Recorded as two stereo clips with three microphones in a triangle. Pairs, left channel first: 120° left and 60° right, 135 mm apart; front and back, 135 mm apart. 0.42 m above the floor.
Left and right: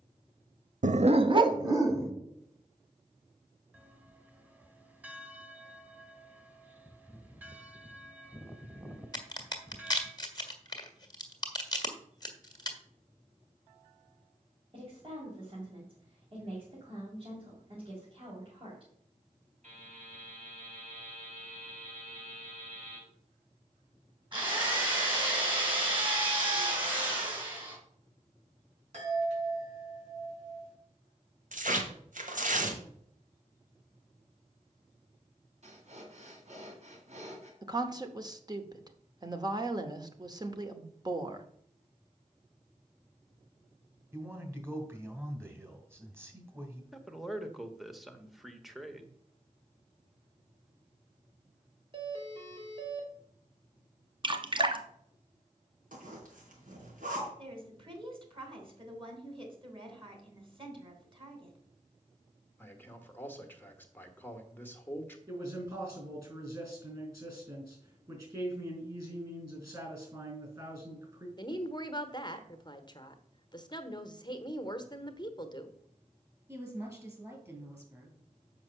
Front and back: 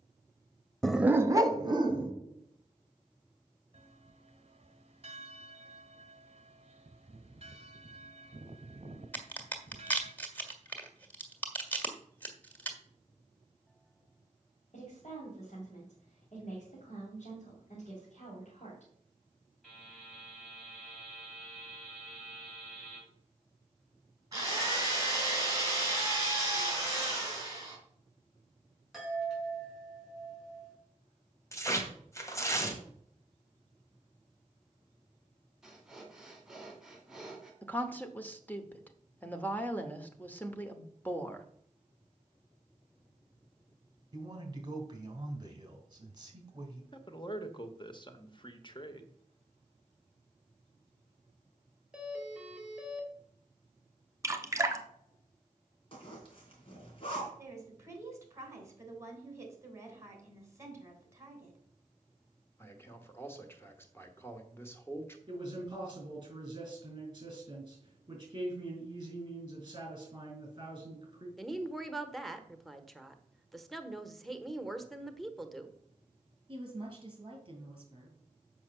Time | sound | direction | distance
0.8 | a dog barking | 85° right | 0.5 m
3.7 | a bell | 140° right | 1.1 m
9.1 | a crack | 75° left | 1.6 m
14.7 | a woman speaking | 15° right | 3 m
19.6 | a buzzer | 90° right | 6.5 m
24.3 | a drill | 115° right | 5 m
28.9 | a chime | 90° right | 5.5 m
31.5 | tearing paper | 65° right | 1.3 m
35.6 | breathing | 95° right | 1.9 m
37.6 | a woman speaking | 60° right | 1.0 m
44.1 | a man speaking | 130° right | 2 m
46.9 | a man speaking | 30° left | 1.1 m
51.9 | a doorbell | 95° right | 2 m
54.2 | dripping | 115° right | 0.9 m
55.9 | a zipper | 50° right | 3.5 m
57.4 | a woman speaking | 110° right | 3 m
62.6 | a man speaking | 55° left | 1.4 m
65.3 | a man speaking | 120° right | 4.5 m
71.4 | a woman speaking | 90° left | 1.0 m
76.5 | a woman speaking | 130° right | 3.5 m